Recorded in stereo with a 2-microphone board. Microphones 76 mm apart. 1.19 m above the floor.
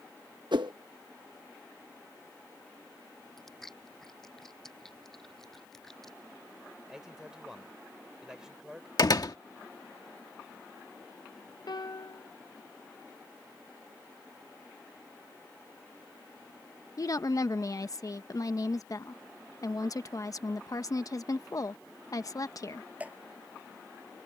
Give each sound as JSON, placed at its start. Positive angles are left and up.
{"t": 0.5, "sound": "a whoosh", "side_deg": -85}
{"t": 3.4, "sound": "chewing", "side_deg": 5}
{"t": 6.9, "sound": "a man speaking", "side_deg": -10}
{"t": 9.0, "sound": "a door slam", "side_deg": 60}
{"t": 11.7, "sound": "a piano", "side_deg": 65}
{"t": 17.0, "sound": "a woman speaking", "side_deg": 50}
{"t": 23.0, "sound": "dripping", "side_deg": -20}